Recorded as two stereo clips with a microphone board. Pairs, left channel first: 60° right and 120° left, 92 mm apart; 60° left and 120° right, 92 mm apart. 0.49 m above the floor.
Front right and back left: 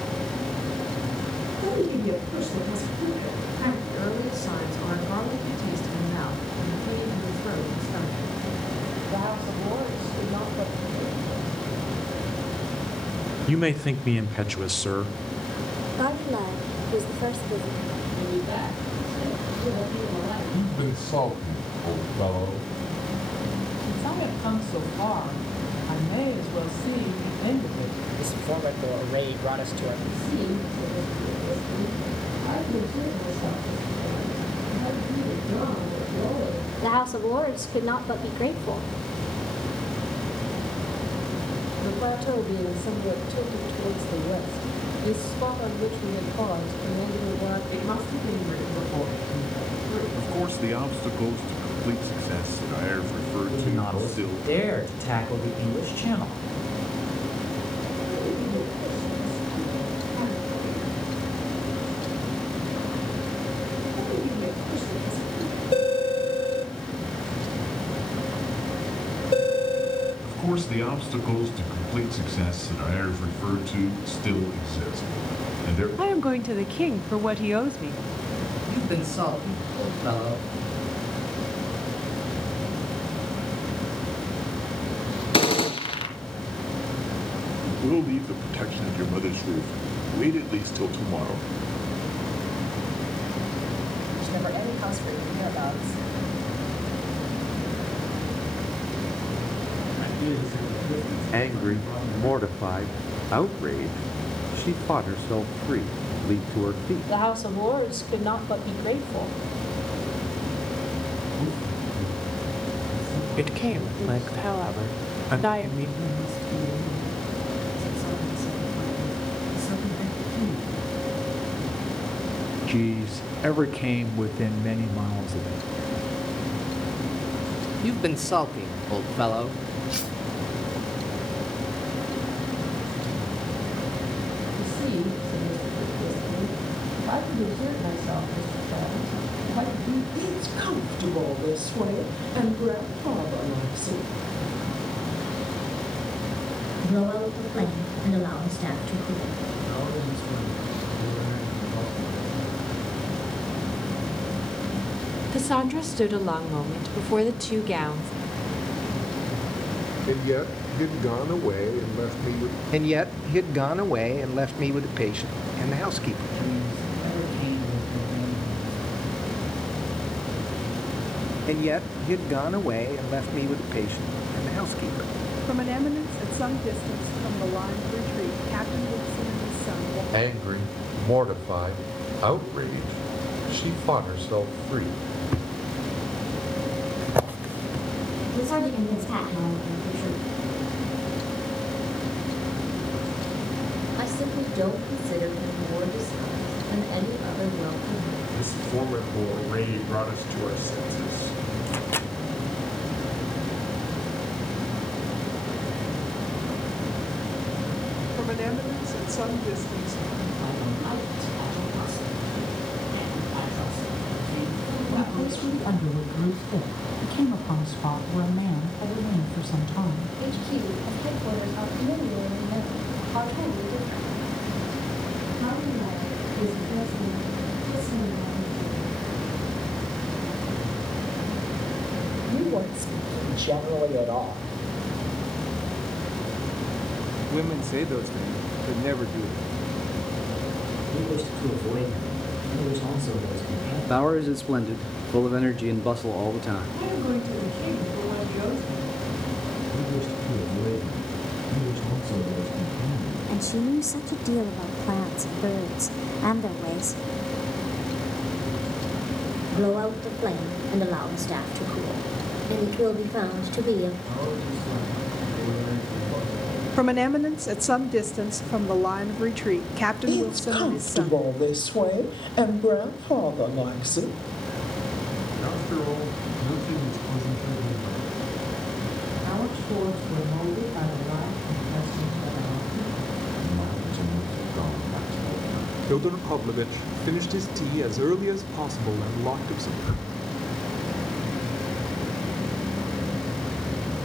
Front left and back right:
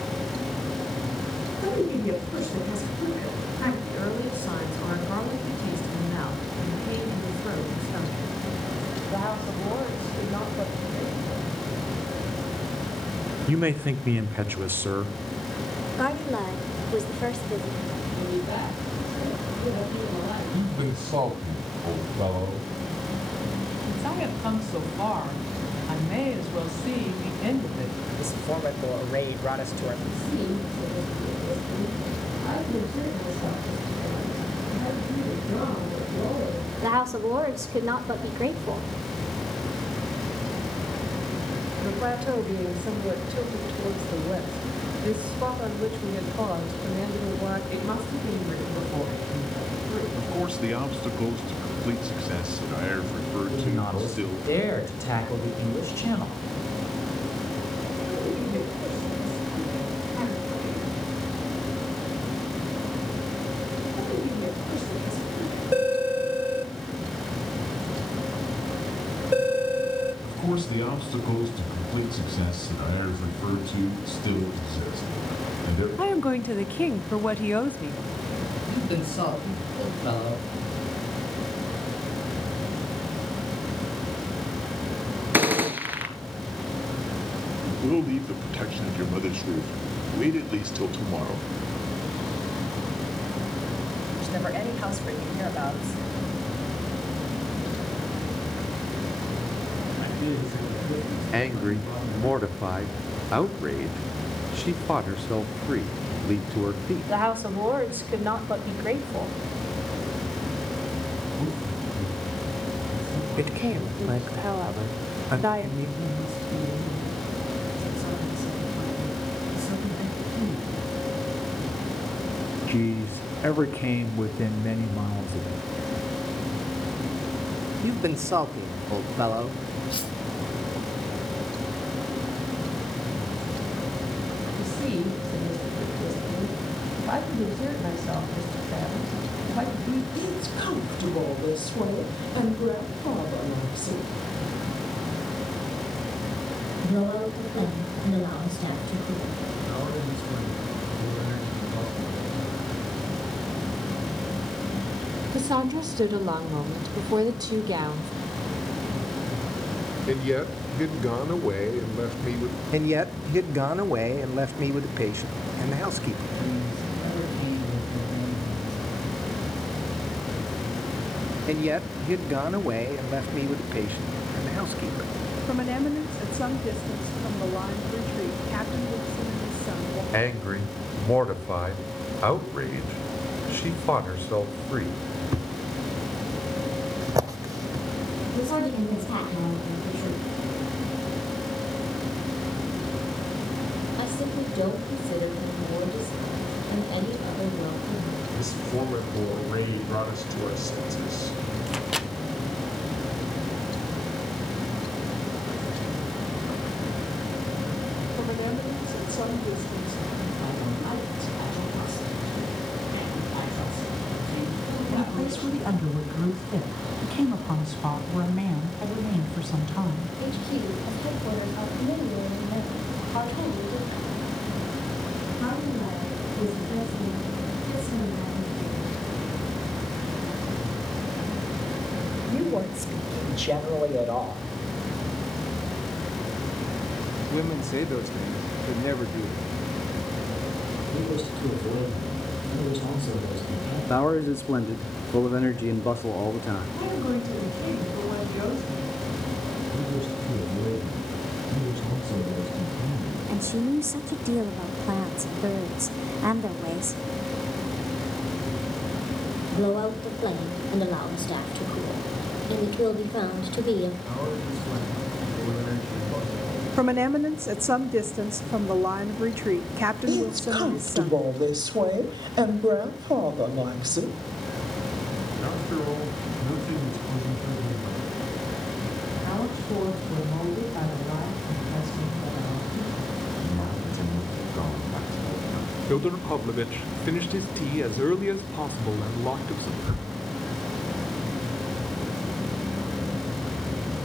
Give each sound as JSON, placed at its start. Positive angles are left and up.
{"t": 1.6, "sound": "a woman speaking", "azimuth_deg": 115, "distance_m": 8.5}
{"t": 3.8, "sound": "a woman speaking", "azimuth_deg": -10, "distance_m": 5.5}
{"t": 9.1, "sound": "a woman speaking", "azimuth_deg": 130, "distance_m": 2.5}
{"t": 13.5, "sound": "a man speaking", "azimuth_deg": -155, "distance_m": 0.9}
{"t": 16.0, "sound": "a woman speaking", "azimuth_deg": 140, "distance_m": 1.7}
{"t": 18.1, "sound": "a man speaking", "azimuth_deg": 100, "distance_m": 8.5}
{"t": 20.5, "sound": "a man speaking", "azimuth_deg": -85, "distance_m": 3.0}
{"t": 23.9, "sound": "a woman speaking", "azimuth_deg": -35, "distance_m": 3.0}
{"t": 28.2, "sound": "a man speaking", "azimuth_deg": 120, "distance_m": 1.7}
{"t": 30.1, "sound": "a woman speaking", "azimuth_deg": 120, "distance_m": 8.5}
{"t": 36.8, "sound": "a woman speaking", "azimuth_deg": -70, "distance_m": 1.4}
{"t": 41.8, "sound": "a woman speaking", "azimuth_deg": -45, "distance_m": 3.5}
{"t": 47.7, "sound": "a woman speaking", "azimuth_deg": -5, "distance_m": 6.0}
{"t": 50.2, "sound": "a man speaking", "azimuth_deg": 165, "distance_m": 1.3}
{"t": 53.5, "sound": "a man speaking", "azimuth_deg": 0, "distance_m": 3.0}
{"t": 58.1, "sound": "a woman speaking", "azimuth_deg": 145, "distance_m": 5.0}
{"t": 64.0, "sound": "a woman speaking", "azimuth_deg": 100, "distance_m": 7.5}
{"t": 65.7, "sound": "a phone ringing", "azimuth_deg": -50, "distance_m": 1.2}
{"t": 70.2, "sound": "a man speaking", "azimuth_deg": 25, "distance_m": 4.5}
{"t": 76.0, "sound": "a woman speaking", "azimuth_deg": 75, "distance_m": 0.8}
{"t": 78.7, "sound": "a man speaking", "azimuth_deg": 60, "distance_m": 6.0}
{"t": 85.3, "sound": "a gunshot", "azimuth_deg": -50, "distance_m": 1.8}
{"t": 87.6, "sound": "a man speaking", "azimuth_deg": 170, "distance_m": 1.5}
{"t": 94.2, "sound": "a woman speaking", "azimuth_deg": 145, "distance_m": 4.0}
{"t": 100.0, "sound": "a man speaking", "azimuth_deg": 5, "distance_m": 7.0}
{"t": 101.3, "sound": "a man speaking", "azimuth_deg": -30, "distance_m": 0.9}
{"t": 107.1, "sound": "a woman speaking", "azimuth_deg": -55, "distance_m": 2.5}
{"t": 111.4, "sound": "a man speaking", "azimuth_deg": 155, "distance_m": 4.5}
{"t": 113.4, "sound": "a woman speaking", "azimuth_deg": -160, "distance_m": 1.2}
{"t": 116.0, "sound": "a man speaking", "azimuth_deg": 0, "distance_m": 7.0}
{"t": 122.7, "sound": "a man speaking", "azimuth_deg": 30, "distance_m": 0.9}
{"t": 127.8, "sound": "a man speaking", "azimuth_deg": -145, "distance_m": 1.0}
{"t": 129.9, "sound": "cutlery clinking", "azimuth_deg": 40, "distance_m": 3.5}
{"t": 134.6, "sound": "a woman speaking", "azimuth_deg": 145, "distance_m": 3.0}
{"t": 140.2, "sound": "a woman speaking", "azimuth_deg": 85, "distance_m": 5.0}
{"t": 146.8, "sound": "a woman speaking", "azimuth_deg": 20, "distance_m": 6.5}
{"t": 149.7, "sound": "a man speaking", "azimuth_deg": -20, "distance_m": 6.5}
{"t": 155.3, "sound": "a woman speaking", "azimuth_deg": -150, "distance_m": 1.5}
{"t": 160.1, "sound": "a man speaking", "azimuth_deg": -20, "distance_m": 1.3}
{"t": 162.7, "sound": "a man speaking", "azimuth_deg": -165, "distance_m": 0.9}
{"t": 166.3, "sound": "a man speaking", "azimuth_deg": 95, "distance_m": 7.0}
{"t": 171.5, "sound": "a man speaking", "azimuth_deg": -80, "distance_m": 0.8}
{"t": 175.5, "sound": "a woman speaking", "azimuth_deg": 105, "distance_m": 1.3}
{"t": 180.1, "sound": "a man speaking", "azimuth_deg": 125, "distance_m": 2.0}
{"t": 185.3, "sound": "a thud", "azimuth_deg": -170, "distance_m": 0.7}
{"t": 188.3, "sound": "a woman speaking", "azimuth_deg": 20, "distance_m": 4.5}
{"t": 194.0, "sound": "a woman speaking", "azimuth_deg": 75, "distance_m": 4.5}
{"t": 198.4, "sound": "a man speaking", "azimuth_deg": 10, "distance_m": 4.0}
{"t": 201.7, "sound": "a microwave", "azimuth_deg": -40, "distance_m": 0.7}
{"t": 208.2, "sound": "a woman speaking", "azimuth_deg": 30, "distance_m": 3.5}
{"t": 210.4, "sound": "a man speaking", "azimuth_deg": 90, "distance_m": 9.5}
{"t": 214.9, "sound": "a woman speaking", "azimuth_deg": -25, "distance_m": 5.5}
{"t": 220.2, "sound": "a woman speaking", "azimuth_deg": 85, "distance_m": 4.0}
{"t": 225.4, "sound": "a woman speaking", "azimuth_deg": 125, "distance_m": 8.5}
{"t": 232.3, "sound": "a man speaking", "azimuth_deg": 150, "distance_m": 3.0}
{"t": 237.3, "sound": "a man speaking", "azimuth_deg": 85, "distance_m": 1.0}
{"t": 240.9, "sound": "a man speaking", "azimuth_deg": 55, "distance_m": 8.0}
{"t": 243.9, "sound": "a man speaking", "azimuth_deg": 35, "distance_m": 0.8}
{"t": 246.8, "sound": "a woman speaking", "azimuth_deg": 105, "distance_m": 6.0}
{"t": 249.7, "sound": "a man speaking", "azimuth_deg": 5, "distance_m": 6.5}
{"t": 253.3, "sound": "a woman speaking", "azimuth_deg": -85, "distance_m": 0.8}
{"t": 259.5, "sound": "a woman speaking", "azimuth_deg": 75, "distance_m": 2.5}
{"t": 264.0, "sound": "a man speaking", "azimuth_deg": 145, "distance_m": 4.5}
{"t": 266.8, "sound": "a woman speaking", "azimuth_deg": -150, "distance_m": 0.8}
{"t": 270.1, "sound": "a woman speaking", "azimuth_deg": -85, "distance_m": 2.5}
{"t": 275.4, "sound": "a man speaking", "azimuth_deg": -5, "distance_m": 6.0}
{"t": 279.2, "sound": "a woman speaking", "azimuth_deg": 105, "distance_m": 3.5}
{"t": 283.4, "sound": "a man speaking", "azimuth_deg": 115, "distance_m": 4.0}
{"t": 285.9, "sound": "a man speaking", "azimuth_deg": 120, "distance_m": 1.2}
{"t": 289.8, "sound": "a whoosh", "azimuth_deg": -90, "distance_m": 3.0}